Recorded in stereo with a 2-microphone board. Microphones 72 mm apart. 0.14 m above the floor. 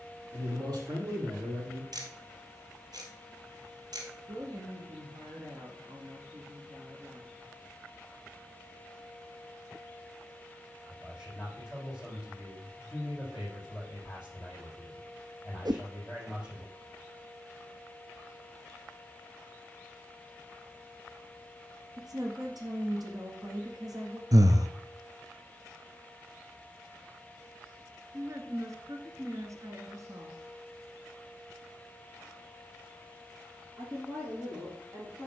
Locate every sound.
0.3 s a man speaking: 70° right (ahead or behind), 5 m
1.9 s ticking: 70° right (ahead or behind), 2.5 m
4.3 s a woman speaking: 70° right (ahead or behind), 3 m
10.9 s a man speaking: 10° right (ahead or behind), 6 m
15.7 s a whoosh: 75° right (ahead or behind), 0.5 m
22.0 s a woman speaking: 65° right (ahead or behind), 3.5 m
24.3 s breathing: 60° right (ahead or behind), 0.8 m
28.1 s a woman speaking: 45° right (ahead or behind), 1.5 m
33.8 s a woman speaking: 25° right (ahead or behind), 5 m